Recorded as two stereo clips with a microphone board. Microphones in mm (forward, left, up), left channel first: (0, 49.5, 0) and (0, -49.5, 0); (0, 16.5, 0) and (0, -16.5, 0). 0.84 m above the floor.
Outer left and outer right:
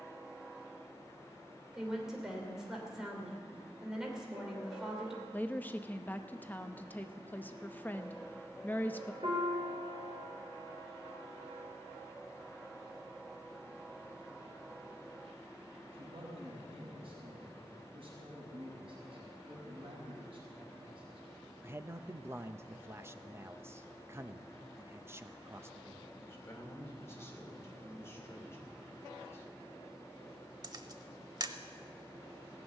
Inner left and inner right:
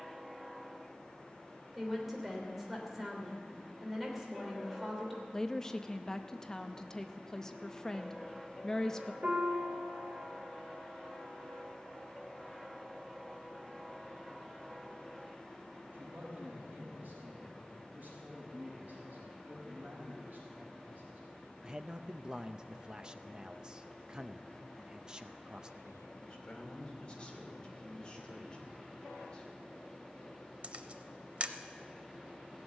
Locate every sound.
1.7 s a woman speaking: 5° right (ahead or behind), 3 m
5.3 s a woman speaking: 20° left (ahead or behind), 0.6 m
9.2 s a piano: 75° right (ahead or behind), 2.5 m
15.9 s a man speaking: 65° right (ahead or behind), 5.5 m
21.6 s a man speaking: 25° right (ahead or behind), 0.6 m
26.1 s a man speaking: 25° left (ahead or behind), 2.5 m
30.6 s a camera shutter: 40° right (ahead or behind), 0.7 m